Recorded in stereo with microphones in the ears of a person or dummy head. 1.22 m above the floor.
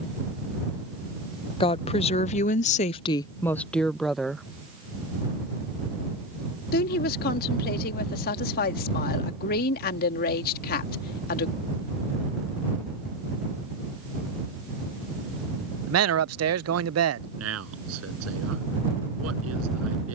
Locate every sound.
1.6 s a woman speaking: 25° left (ahead or behind); by 4.5 s centre (ahead or behind)
6.7 s a woman speaking: 50° left (ahead or behind)
15.9 s a man speaking: 80° right
17.4 s a man speaking: 85° right